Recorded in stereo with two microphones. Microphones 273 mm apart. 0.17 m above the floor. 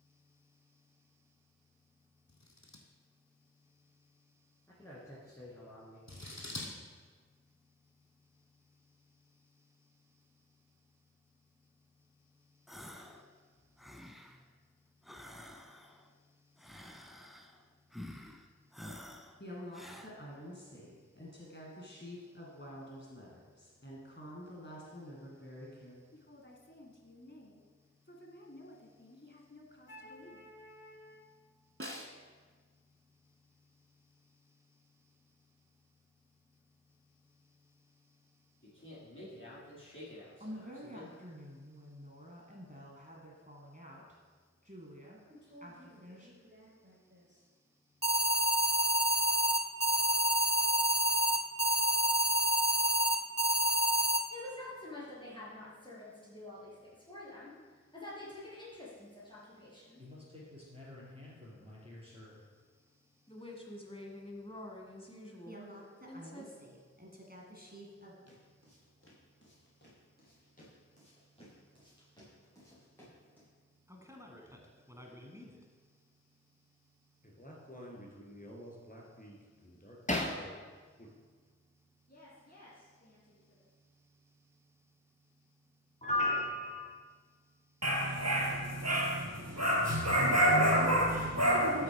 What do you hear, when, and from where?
2.3 s scissors: 85° left, 1.3 m
4.7 s a man speaking: 10° left (ahead or behind), 1.9 m
6.1 s scissors: 75° left (ahead or behind), 2 m
12.7 s a gasp: centre (ahead or behind), 0.7 m
19.4 s a woman speaking: 40° left (ahead or behind), 1.8 m
26.1 s a woman speaking: 40° left (ahead or behind), 1.3 m
29.9 s a flute: 40° left (ahead or behind), 0.8 m
31.8 s a snare drum: 50° right (ahead or behind), 0.9 m
38.6 s a man speaking: 45° left (ahead or behind), 5 m
40.4 s a woman speaking: 30° right (ahead or behind), 1.2 m
45.3 s a woman speaking: 40° right (ahead or behind), 3.5 m
48.0 s an alarm: 25° right (ahead or behind), 0.9 m
54.3 s a woman speaking: 15° left (ahead or behind), 4 m
60.0 s a man speaking: 20° right (ahead or behind), 4.5 m
63.3 s a woman speaking: 20° left (ahead or behind), 1.4 m
65.5 s a woman speaking: 35° right (ahead or behind), 1.8 m
68.3 s footsteps: 60° left (ahead or behind), 4.5 m; by 73.5 s 5° left (ahead or behind), 7.5 m
73.9 s a man speaking: 10° right (ahead or behind), 1.3 m
77.2 s a man speaking: 30° left (ahead or behind), 2.5 m
80.1 s hammering: 25° left (ahead or behind), 1.4 m
82.1 s a woman speaking: 35° left (ahead or behind), 2.0 m
86.0 s a piano: 25° left (ahead or behind), 1.8 m
87.8 s a dog barking: 75° right (ahead or behind), 1.7 m